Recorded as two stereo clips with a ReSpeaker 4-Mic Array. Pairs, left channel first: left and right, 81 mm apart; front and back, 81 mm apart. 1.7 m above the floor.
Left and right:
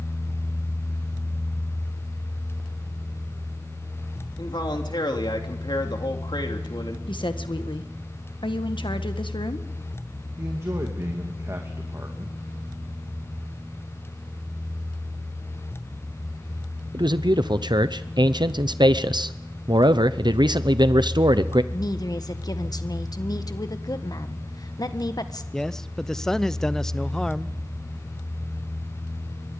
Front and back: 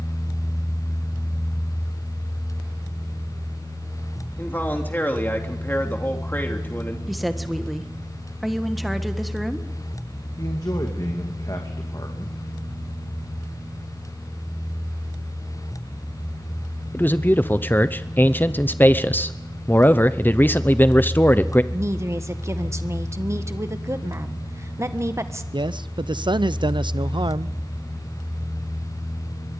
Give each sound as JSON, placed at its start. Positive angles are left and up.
{"t": 4.4, "sound": "a man speaking", "azimuth_deg": 65, "distance_m": 3.0}
{"t": 7.1, "sound": "a woman speaking", "azimuth_deg": 90, "distance_m": 1.7}
{"t": 10.4, "sound": "a man speaking", "azimuth_deg": -40, "distance_m": 2.5}
{"t": 16.9, "sound": "a man speaking", "azimuth_deg": -65, "distance_m": 0.8}
{"t": 21.7, "sound": "a woman speaking", "azimuth_deg": 125, "distance_m": 1.4}
{"t": 25.5, "sound": "a man speaking", "azimuth_deg": 175, "distance_m": 0.6}